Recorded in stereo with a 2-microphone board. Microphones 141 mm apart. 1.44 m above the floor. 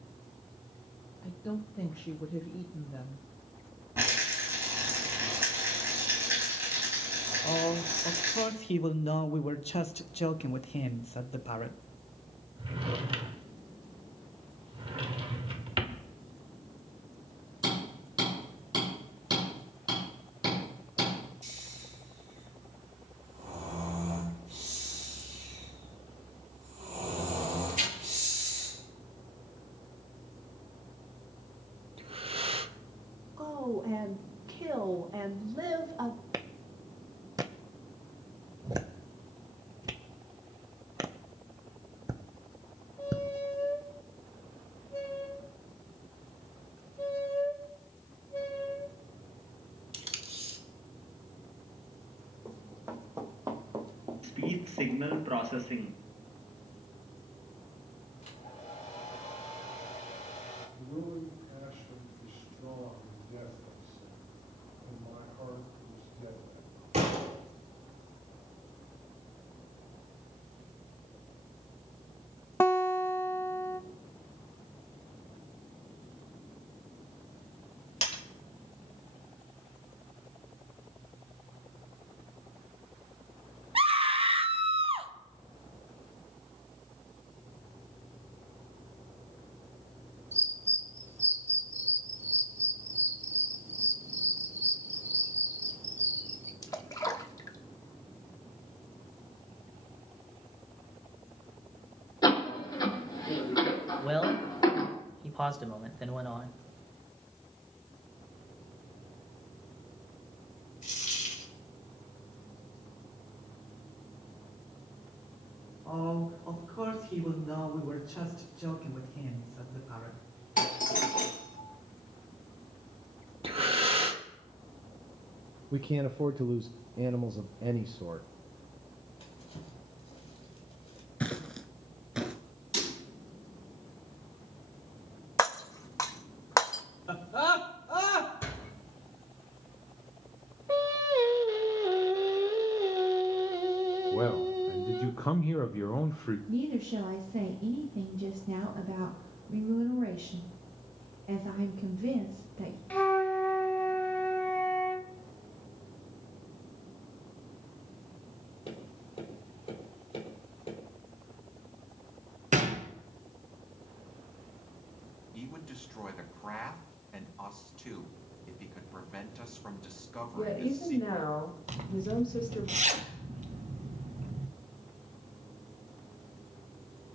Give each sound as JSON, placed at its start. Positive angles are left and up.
{"t": 1.2, "sound": "a woman speaking", "side_deg": 20, "distance_m": 0.9}
{"t": 4.0, "sound": "a rattle", "side_deg": -20, "distance_m": 4.5}
{"t": 7.4, "sound": "a man speaking", "side_deg": 50, "distance_m": 0.8}
{"t": 12.6, "sound": "a drawer", "side_deg": -45, "distance_m": 1.4}
{"t": 17.6, "sound": "hammering", "side_deg": -35, "distance_m": 9.5}
{"t": 21.4, "sound": "snoring", "side_deg": -60, "distance_m": 7.0}
{"t": 27.7, "sound": "tearing paper", "side_deg": -85, "distance_m": 3.5}
{"t": 32.0, "sound": "breathing", "side_deg": -45, "distance_m": 0.6}
{"t": 33.4, "sound": "a woman speaking", "side_deg": -30, "distance_m": 1.6}
{"t": 36.3, "sound": "a clap", "side_deg": -30, "distance_m": 0.7}
{"t": 43.0, "sound": "a squeak", "side_deg": 15, "distance_m": 4.5}
{"t": 49.9, "sound": "tape being pulled", "side_deg": -45, "distance_m": 1.4}
{"t": 52.5, "sound": "running footsteps", "side_deg": -15, "distance_m": 3.5}
{"t": 54.2, "sound": "a man speaking", "side_deg": -50, "distance_m": 2.0}
{"t": 58.2, "sound": "a hair dryer", "side_deg": 65, "distance_m": 4.0}
{"t": 60.8, "sound": "a man speaking", "side_deg": -60, "distance_m": 8.0}
{"t": 66.9, "sound": "a thud", "side_deg": -55, "distance_m": 10.0}
{"t": 72.6, "sound": "a guitar", "side_deg": 15, "distance_m": 0.7}
{"t": 78.0, "sound": "breaking glass", "side_deg": 60, "distance_m": 4.5}
{"t": 83.8, "sound": "a scream", "side_deg": -45, "distance_m": 0.9}
{"t": 90.3, "sound": "a bird", "side_deg": -55, "distance_m": 0.9}
{"t": 96.6, "sound": "a splash", "side_deg": 25, "distance_m": 1.2}
{"t": 102.2, "sound": "a door slam", "side_deg": 35, "distance_m": 4.5}
{"t": 104.0, "sound": "a man speaking", "side_deg": 0, "distance_m": 1.4}
{"t": 110.8, "sound": "a dropped coin", "side_deg": 75, "distance_m": 4.0}
{"t": 115.8, "sound": "a man speaking", "side_deg": -5, "distance_m": 4.5}
{"t": 120.6, "sound": "a doorbell", "side_deg": 85, "distance_m": 1.7}
{"t": 123.4, "sound": "breathing", "side_deg": -45, "distance_m": 1.3}
{"t": 125.7, "sound": "a man speaking", "side_deg": -35, "distance_m": 0.6}
{"t": 129.2, "sound": "a drawer", "side_deg": 50, "distance_m": 3.5}
{"t": 131.2, "sound": "footsteps", "side_deg": 10, "distance_m": 1.4}
{"t": 132.7, "sound": "breaking glass", "side_deg": -55, "distance_m": 7.5}
{"t": 135.4, "sound": "breaking glass", "side_deg": 25, "distance_m": 0.8}
{"t": 137.1, "sound": "a scream", "side_deg": 35, "distance_m": 4.5}
{"t": 138.4, "sound": "a door slam", "side_deg": 20, "distance_m": 3.0}
{"t": 140.7, "sound": "singing", "side_deg": -25, "distance_m": 0.9}
{"t": 144.1, "sound": "a man speaking", "side_deg": 20, "distance_m": 0.7}
{"t": 146.5, "sound": "a woman speaking", "side_deg": -75, "distance_m": 1.7}
{"t": 152.9, "sound": "a flute", "side_deg": 10, "distance_m": 1.0}
{"t": 158.7, "sound": "tapping", "side_deg": 50, "distance_m": 5.5}
{"t": 162.5, "sound": "a gunshot", "side_deg": -65, "distance_m": 1.1}
{"t": 165.3, "sound": "a man speaking", "side_deg": 5, "distance_m": 2.0}
{"t": 170.3, "sound": "a woman speaking", "side_deg": 35, "distance_m": 2.0}
{"t": 171.7, "sound": "a zipper", "side_deg": -60, "distance_m": 0.9}